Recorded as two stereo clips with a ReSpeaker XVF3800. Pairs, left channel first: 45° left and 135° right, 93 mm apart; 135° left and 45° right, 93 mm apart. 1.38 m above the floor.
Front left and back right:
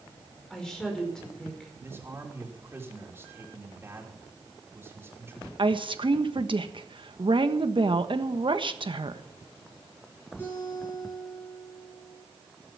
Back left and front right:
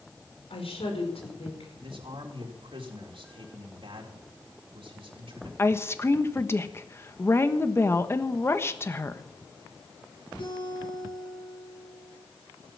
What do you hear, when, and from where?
0.5 s a woman speaking: 130° left, 5 m
1.8 s a man speaking: 70° right, 3 m
5.6 s a woman speaking: 165° right, 1.2 m
10.4 s a guitar: 110° left, 10 m